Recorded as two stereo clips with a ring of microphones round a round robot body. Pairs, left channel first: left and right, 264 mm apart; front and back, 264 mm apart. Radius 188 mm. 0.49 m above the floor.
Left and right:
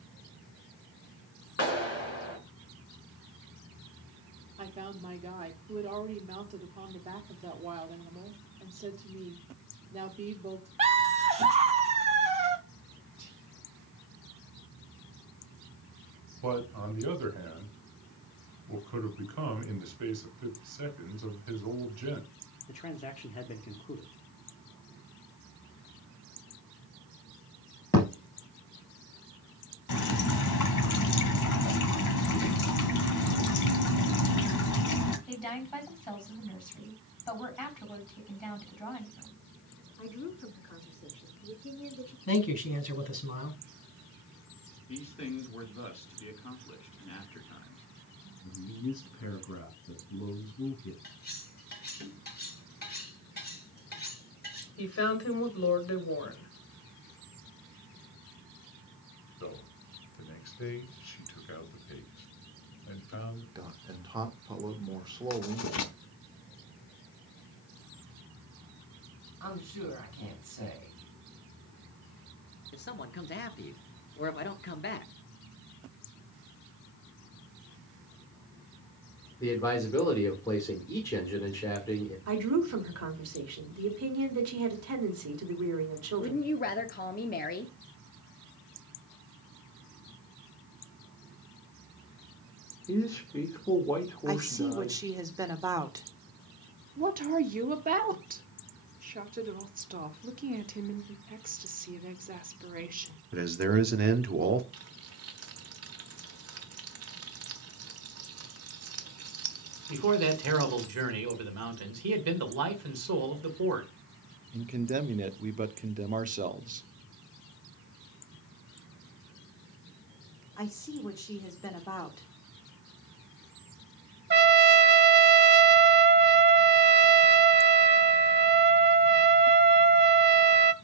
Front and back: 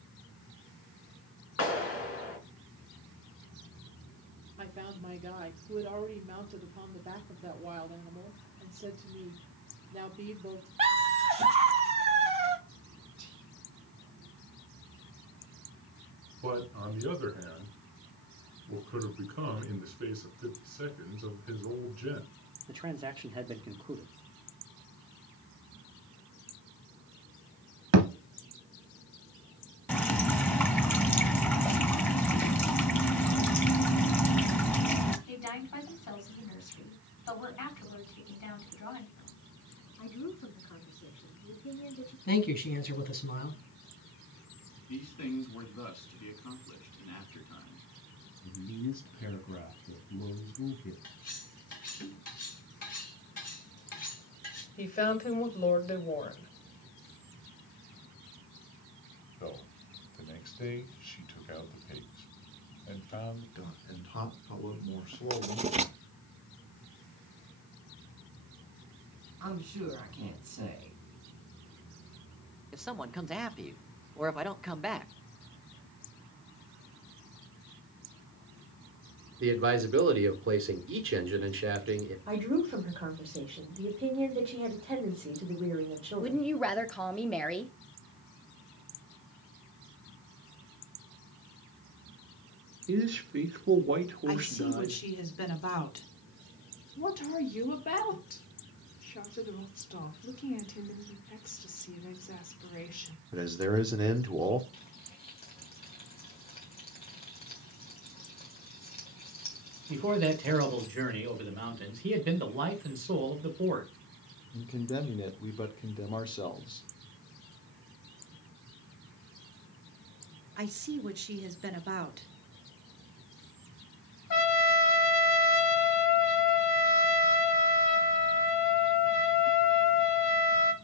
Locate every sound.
1.6 s a clap: 40° left, 4 m
4.6 s a woman speaking: 135° right, 0.9 m
10.8 s laughter: 135° right, 1.1 m
13.2 s whispering: 160° right, 2.5 m
16.4 s a man speaking: 115° right, 2.5 m
22.7 s a man speaking: 125° left, 1.0 m
27.9 s a thud: 170° left, 1.9 m
29.9 s dripping: 85° left, 1.6 m
35.3 s a woman speaking: 15° left, 5 m
40.0 s a woman speaking: 25° left, 4.5 m
42.3 s a man speaking: 50° left, 3.5 m
44.9 s a man speaking: 25° left, 4.5 m
48.4 s a woman speaking: 50° left, 3.5 m
51.0 s cutlery clinking: 35° left, 5 m
54.8 s a woman speaking: 60° left, 2.5 m
59.4 s a man speaking: 55° left, 2.5 m
63.5 s a man speaking: 20° right, 1.4 m
65.3 s writing: 115° left, 1.0 m
69.4 s a woman speaking: 135° right, 3 m
72.7 s a man speaking: 95° left, 0.9 m
79.4 s a man speaking: 165° left, 1.7 m
82.3 s a woman speaking: 110° right, 2 m
86.2 s a woman speaking: 85° left, 0.7 m
92.9 s a man speaking: 165° left, 1.3 m
94.3 s a woman speaking: 15° right, 1.3 m
97.0 s a woman speaking: 45° right, 1.1 m
103.3 s a man speaking: 115° right, 0.8 m
104.7 s frying: 70° right, 1.5 m
109.9 s a man speaking: 120° right, 1.6 m
114.5 s a man speaking: 60° right, 0.8 m
120.6 s a woman speaking: 165° left, 1.1 m
124.3 s a trumpet: 35° right, 1.1 m